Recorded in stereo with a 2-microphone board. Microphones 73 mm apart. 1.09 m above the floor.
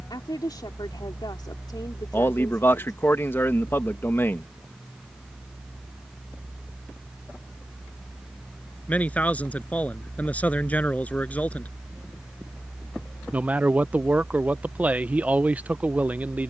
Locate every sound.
0.1 s a woman speaking: 70° left (ahead or behind)
2.1 s a man speaking: 30° left (ahead or behind)
8.9 s a man speaking: 20° left (ahead or behind)
13.3 s a man speaking: 20° right (ahead or behind)